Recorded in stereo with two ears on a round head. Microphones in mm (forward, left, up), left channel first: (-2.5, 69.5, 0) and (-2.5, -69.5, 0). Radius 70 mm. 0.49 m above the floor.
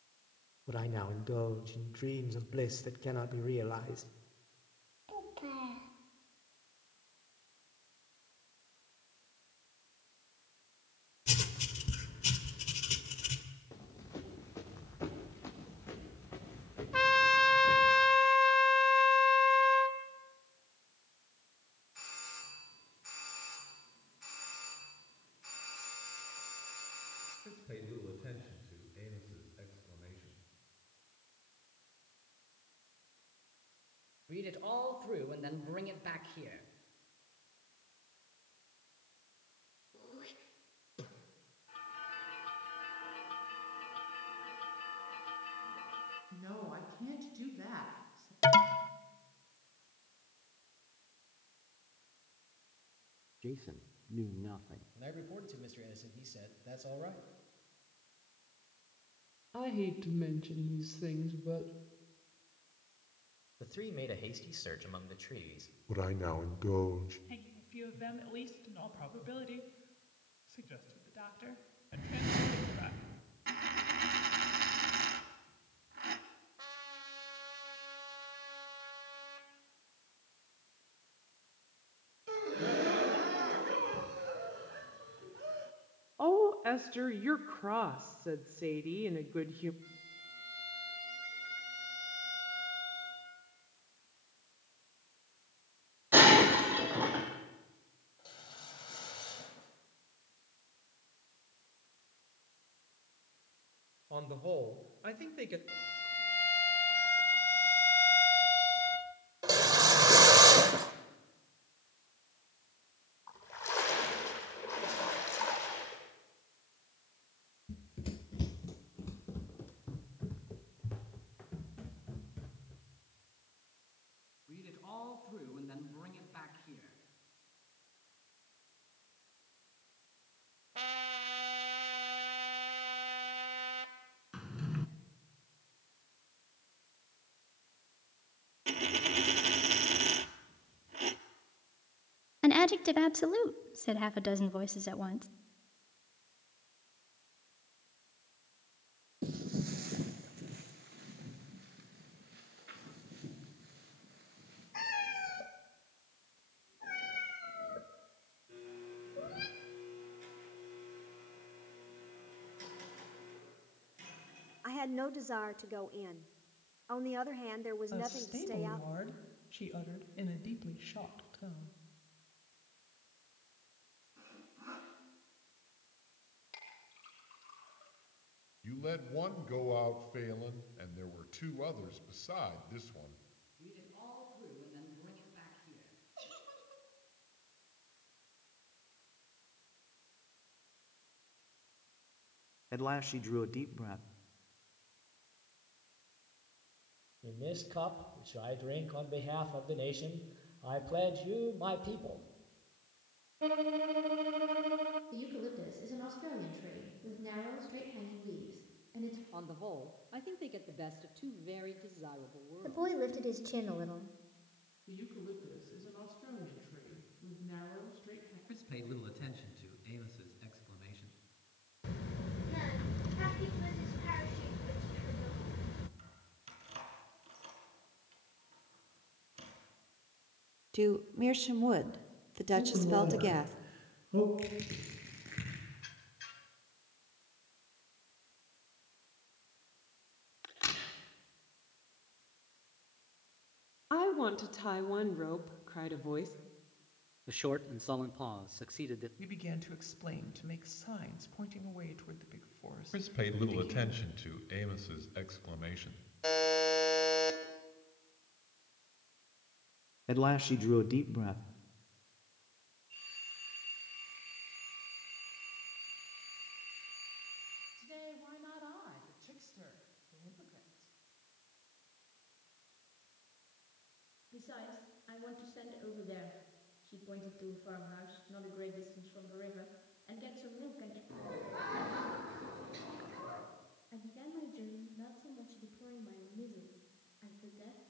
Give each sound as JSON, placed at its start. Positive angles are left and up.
{"t": 0.7, "sound": "a man speaking", "side_deg": 25, "distance_m": 1.6}
{"t": 5.1, "sound": "a child speaking", "side_deg": -35, "distance_m": 2.0}
{"t": 11.3, "sound": "writing", "side_deg": 45, "distance_m": 2.0}
{"t": 13.7, "sound": "running footsteps", "side_deg": 20, "distance_m": 5.5}
{"t": 16.9, "sound": "a trumpet", "side_deg": 5, "distance_m": 1.5}
{"t": 21.9, "sound": "a doorbell", "side_deg": 0, "distance_m": 9.0}
{"t": 27.4, "sound": "a man speaking", "side_deg": -5, "distance_m": 6.5}
{"t": 34.3, "sound": "a man speaking", "side_deg": -60, "distance_m": 2.5}
{"t": 39.9, "sound": "throat clearing", "side_deg": 35, "distance_m": 3.5}
{"t": 41.7, "sound": "a bell", "side_deg": 40, "distance_m": 3.0}
{"t": 46.3, "sound": "a woman speaking", "side_deg": -20, "distance_m": 6.5}
{"t": 48.4, "sound": "an alarm", "side_deg": 20, "distance_m": 0.8}
{"t": 53.4, "sound": "a man speaking", "side_deg": -10, "distance_m": 0.9}
{"t": 55.0, "sound": "a man speaking", "side_deg": -50, "distance_m": 2.5}
{"t": 59.5, "sound": "a woman speaking", "side_deg": -5, "distance_m": 1.7}
{"t": 63.6, "sound": "a man speaking", "side_deg": 25, "distance_m": 2.0}
{"t": 65.9, "sound": "a man speaking", "side_deg": 20, "distance_m": 1.3}
{"t": 67.3, "sound": "a woman speaking", "side_deg": 55, "distance_m": 3.5}
{"t": 71.9, "sound": "a whoosh", "side_deg": -65, "distance_m": 1.6}
{"t": 73.5, "sound": "a dropped coin", "side_deg": -65, "distance_m": 1.2}
{"t": 76.6, "sound": "a trumpet", "side_deg": -25, "distance_m": 2.5}
{"t": 82.3, "sound": "a gasp", "side_deg": -70, "distance_m": 1.7}
{"t": 86.2, "sound": "a woman speaking", "side_deg": -10, "distance_m": 0.9}
{"t": 89.8, "sound": "a violin", "side_deg": -20, "distance_m": 8.0}
{"t": 96.1, "sound": "breaking glass", "side_deg": -15, "distance_m": 4.5}
{"t": 98.2, "sound": "a whoosh", "side_deg": 30, "distance_m": 2.5}
{"t": 104.1, "sound": "a man speaking", "side_deg": -55, "distance_m": 1.7}
{"t": 105.7, "sound": "a violin", "side_deg": 15, "distance_m": 0.5}
{"t": 109.4, "sound": "a whoosh", "side_deg": -25, "distance_m": 1.1}
{"t": 113.3, "sound": "a splash", "side_deg": 15, "distance_m": 10.0}
{"t": 117.7, "sound": "running footsteps", "side_deg": 40, "distance_m": 0.5}
{"t": 124.5, "sound": "a man speaking", "side_deg": 5, "distance_m": 5.0}
{"t": 130.8, "sound": "a trumpet", "side_deg": -40, "distance_m": 1.7}
{"t": 134.3, "sound": "a drawer", "side_deg": -5, "distance_m": 1.2}
{"t": 138.7, "sound": "a dropped coin", "side_deg": -45, "distance_m": 0.7}
{"t": 142.4, "sound": "a woman speaking", "side_deg": 5, "distance_m": 0.7}
{"t": 149.2, "sound": "footsteps", "side_deg": -60, "distance_m": 1.1}
{"t": 154.7, "sound": "a cat meowing", "side_deg": 60, "distance_m": 2.5}
{"t": 158.5, "sound": "a blender", "side_deg": -55, "distance_m": 9.5}
{"t": 164.6, "sound": "a woman speaking", "side_deg": -15, "distance_m": 0.8}
{"t": 167.9, "sound": "a woman speaking", "side_deg": 45, "distance_m": 2.5}
{"t": 174.2, "sound": "sawing", "side_deg": -20, "distance_m": 4.0}
{"t": 176.5, "sound": "a clink", "side_deg": 55, "distance_m": 9.5}
{"t": 178.6, "sound": "a man speaking", "side_deg": 65, "distance_m": 1.9}
{"t": 183.6, "sound": "a man speaking", "side_deg": -55, "distance_m": 7.0}
{"t": 186.2, "sound": "a giggle", "side_deg": -80, "distance_m": 2.0}
{"t": 192.7, "sound": "a man speaking", "side_deg": 15, "distance_m": 1.0}
{"t": 197.2, "sound": "a man speaking", "side_deg": -30, "distance_m": 2.5}
{"t": 203.4, "sound": "a violin", "side_deg": -55, "distance_m": 0.9}
{"t": 205.1, "sound": "a woman speaking", "side_deg": -25, "distance_m": 9.0}
{"t": 209.3, "sound": "a man speaking", "side_deg": -35, "distance_m": 1.2}
{"t": 212.6, "sound": "a woman speaking", "side_deg": -20, "distance_m": 1.9}
{"t": 214.9, "sound": "a woman speaking", "side_deg": 20, "distance_m": 7.5}
{"t": 218.5, "sound": "a man speaking", "side_deg": 70, "distance_m": 5.0}
{"t": 221.8, "sound": "a child speaking", "side_deg": 75, "distance_m": 0.9}
{"t": 226.0, "sound": "keys jangling", "side_deg": -40, "distance_m": 4.0}
{"t": 230.7, "sound": "a woman speaking", "side_deg": -40, "distance_m": 1.0}
{"t": 232.6, "sound": "a man speaking", "side_deg": -65, "distance_m": 5.0}
{"t": 234.4, "sound": "crushing", "side_deg": -15, "distance_m": 9.0}
{"t": 235.7, "sound": "a squeak", "side_deg": 75, "distance_m": 2.0}
{"t": 240.4, "sound": "a crack", "side_deg": 15, "distance_m": 5.0}
{"t": 243.9, "sound": "a woman speaking", "side_deg": 25, "distance_m": 1.2}
{"t": 247.3, "sound": "a man speaking", "side_deg": -10, "distance_m": 0.8}
{"t": 249.2, "sound": "a woman speaking", "side_deg": 55, "distance_m": 2.0}
{"t": 252.9, "sound": "a man speaking", "side_deg": 65, "distance_m": 2.0}
{"t": 256.2, "sound": "a buzzer", "side_deg": 5, "distance_m": 3.0}
{"t": 260.1, "sound": "a man speaking", "side_deg": 35, "distance_m": 0.8}
{"t": 262.9, "sound": "a phone ringing", "side_deg": -35, "distance_m": 9.5}
{"t": 267.8, "sound": "a woman speaking", "side_deg": -20, "distance_m": 3.0}
{"t": 274.3, "sound": "a woman speaking", "side_deg": 25, "distance_m": 8.0}
{"t": 281.1, "sound": "laughter", "side_deg": -85, "distance_m": 8.0}
{"t": 283.9, "sound": "a woman speaking", "side_deg": 20, "distance_m": 7.5}